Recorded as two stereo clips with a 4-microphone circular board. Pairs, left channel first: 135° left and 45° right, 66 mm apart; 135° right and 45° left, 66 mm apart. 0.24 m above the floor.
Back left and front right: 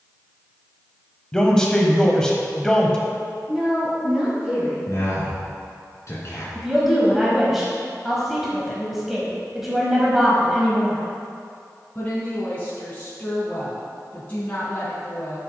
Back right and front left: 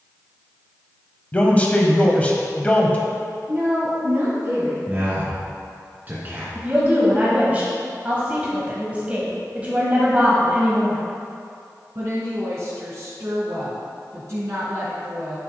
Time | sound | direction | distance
1.3 | a man speaking | 160° right | 1.0 m
3.5 | a woman speaking | 30° left | 1.9 m
4.9 | a man speaking | 100° left | 2.5 m
6.5 | a woman speaking | 35° left | 1.3 m
11.9 | a woman speaking | 75° left | 1.8 m